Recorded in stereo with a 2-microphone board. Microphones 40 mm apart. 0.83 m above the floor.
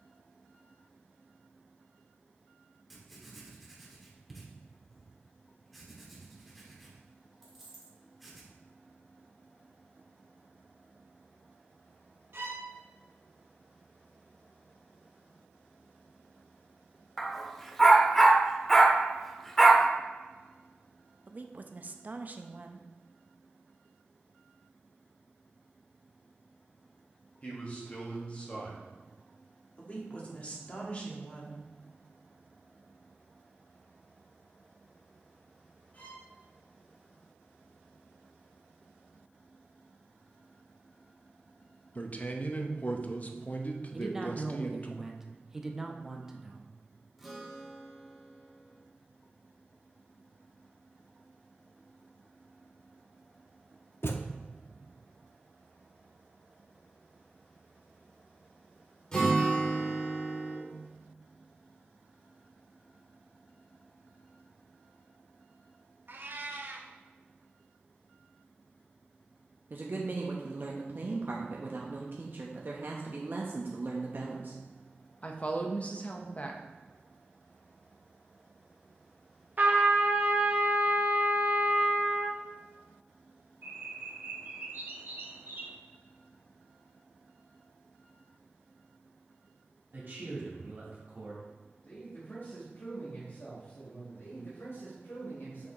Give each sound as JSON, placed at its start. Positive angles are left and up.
{"t": 2.9, "sound": "writing", "side_deg": 0, "distance_m": 1.2}
{"t": 7.4, "sound": "a dropped coin", "side_deg": 0, "distance_m": 3.0}
{"t": 12.3, "sound": "a violin", "side_deg": -75, "distance_m": 1.1}
{"t": 17.2, "sound": "a dog barking", "side_deg": 5, "distance_m": 0.6}
{"t": 21.3, "sound": "a woman speaking", "side_deg": -45, "distance_m": 0.5}
{"t": 27.4, "sound": "a man speaking", "side_deg": 35, "distance_m": 1.3}
{"t": 29.8, "sound": "a woman speaking", "side_deg": 30, "distance_m": 1.4}
{"t": 35.9, "sound": "a violin", "side_deg": 45, "distance_m": 2.0}
{"t": 42.0, "sound": "a man speaking", "side_deg": 35, "distance_m": 0.6}
{"t": 43.9, "sound": "a man speaking", "side_deg": -10, "distance_m": 0.7}
{"t": 47.2, "sound": "a guitar", "side_deg": -5, "distance_m": 1.5}
{"t": 54.0, "sound": "a thud", "side_deg": 70, "distance_m": 0.5}
{"t": 59.1, "sound": "a guitar", "side_deg": 20, "distance_m": 2.5}
{"t": 66.1, "sound": "a cat meowing", "side_deg": -55, "distance_m": 0.6}
{"t": 69.7, "sound": "a man speaking", "side_deg": -55, "distance_m": 0.7}
{"t": 75.2, "sound": "a woman speaking", "side_deg": 30, "distance_m": 0.7}
{"t": 79.6, "sound": "a trumpet", "side_deg": -50, "distance_m": 1.0}
{"t": 83.6, "sound": "a bird", "side_deg": -65, "distance_m": 1.9}
{"t": 89.9, "sound": "a man speaking", "side_deg": -55, "distance_m": 2.5}
{"t": 91.8, "sound": "a man speaking", "side_deg": 55, "distance_m": 1.9}
{"t": 94.2, "sound": "a man speaking", "side_deg": 75, "distance_m": 2.5}